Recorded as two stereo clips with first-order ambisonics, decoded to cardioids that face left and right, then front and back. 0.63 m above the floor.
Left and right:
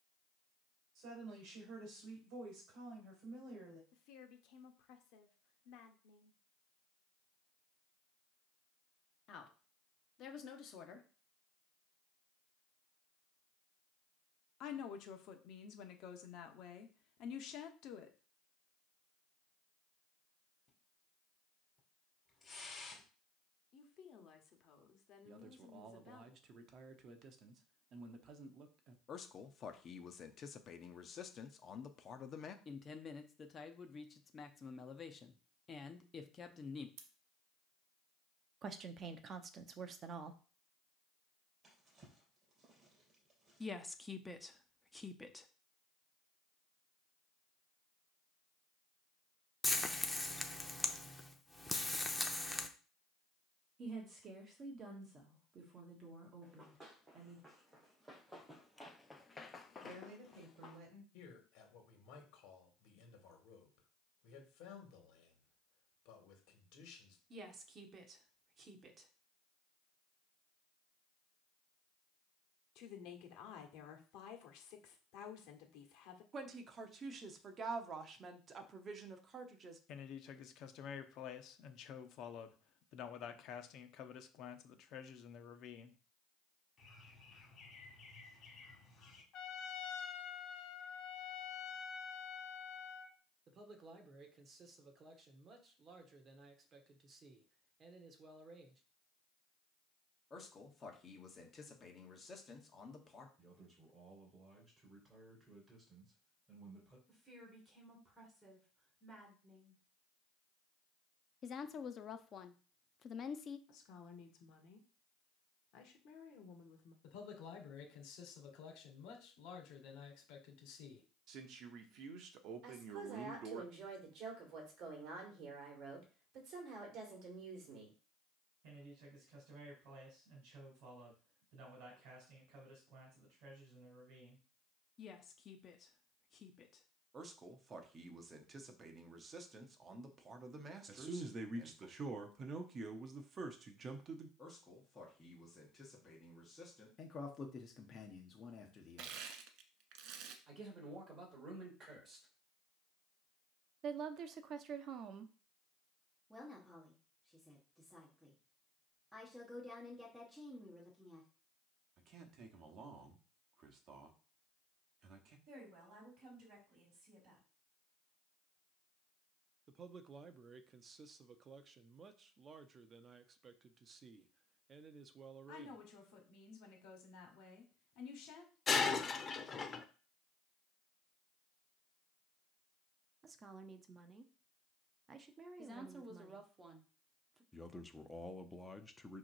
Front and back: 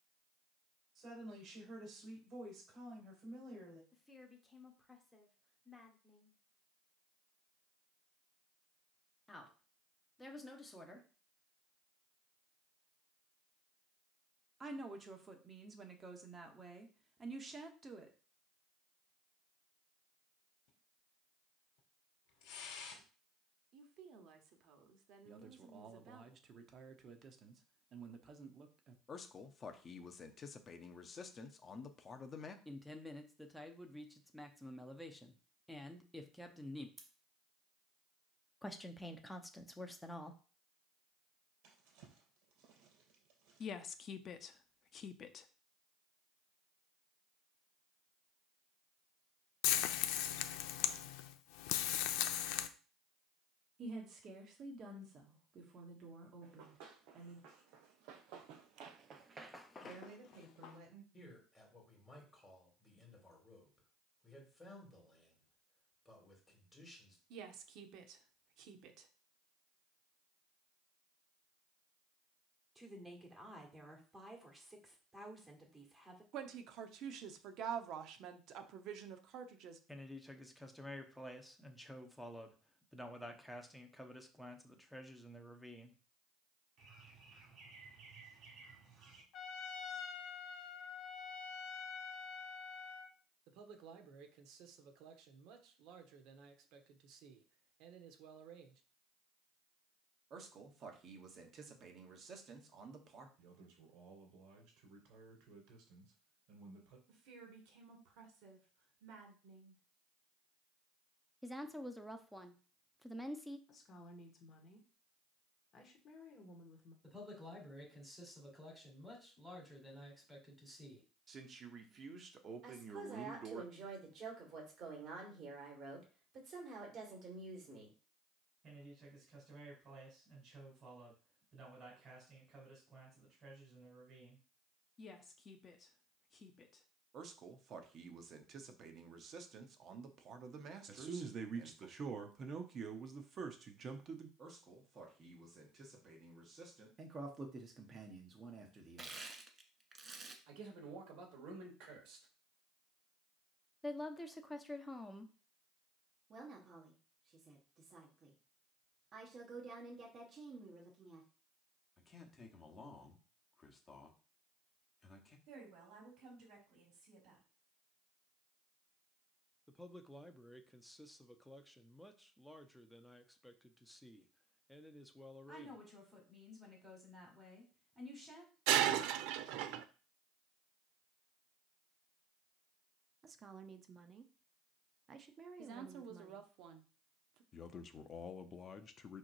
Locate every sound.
0.9 s a woman speaking: 120° right, 2.5 m
3.9 s a woman speaking: 80° left, 1.4 m
9.3 s a woman speaking: 75° left, 1.1 m
14.6 s a woman speaking: 110° left, 1.0 m
20.7 s a splash: 15° left, 2.5 m
23.7 s a woman speaking: 140° left, 1.2 m
25.2 s a man speaking: 125° right, 0.9 m
29.1 s a man speaking: 50° left, 0.6 m
32.6 s a man speaking: 85° left, 0.6 m
37.0 s scissors: 100° right, 1.3 m
38.6 s a woman speaking: 75° right, 0.6 m
41.6 s a drawer: 160° right, 3 m
43.6 s a woman speaking: 10° left, 0.6 m
49.6 s frying: 5° left, 0.6 m
53.8 s a woman speaking: 135° right, 1.4 m
56.4 s running footsteps: 170° right, 2.5 m; by 60.8 s 25° left, 1.2 m
59.8 s a woman speaking: 130° right, 2.5 m
61.1 s a man speaking: 80° left, 2.5 m
67.3 s a woman speaking: 150° right, 1.2 m
72.8 s a woman speaking: 100° left, 1.6 m
76.3 s a woman speaking: 145° right, 0.9 m
79.9 s a man speaking: 85° left, 0.8 m
86.8 s a bird: 145° left, 1.9 m
89.3 s a trumpet: 50° left, 1.4 m
93.5 s a man speaking: 150° right, 1.2 m
100.3 s a man speaking: 145° left, 1.2 m
103.4 s a man speaking: 170° right, 3 m
107.1 s a woman speaking: 175° right, 2.5 m
111.4 s a woman speaking: 85° left, 0.5 m
113.7 s a woman speaking: 60° left, 1.7 m
117.0 s a man speaking: 95° left, 1.9 m
121.3 s a man speaking: 115° right, 1.0 m
122.6 s a woman speaking: 130° right, 2.5 m
128.6 s a man speaking: 115° right, 2.5 m
135.0 s a woman speaking: 45° left, 0.6 m
137.1 s a man speaking: 145° right, 0.9 m
140.9 s a man speaking: 135° right, 0.7 m
144.4 s a man speaking: 160° left, 1.3 m
147.0 s a man speaking: 125° left, 0.8 m
149.0 s crushing: 110° right, 1.0 m
150.5 s a man speaking: 155° right, 2.5 m
153.8 s a woman speaking: 75° right, 0.7 m
156.3 s a woman speaking: 175° right, 1.2 m
162.0 s a man speaking: 65° right, 1.1 m
165.5 s a woman speaking: 140° right, 3.5 m
169.7 s a man speaking: 80° right, 0.5 m
175.5 s a woman speaking: 100° left, 1.9 m
178.7 s breaking glass: 165° left, 0.6 m
183.2 s a woman speaking: 135° right, 0.6 m
185.6 s a woman speaking: 160° right, 0.9 m
187.5 s a man speaking: 10° left, 0.6 m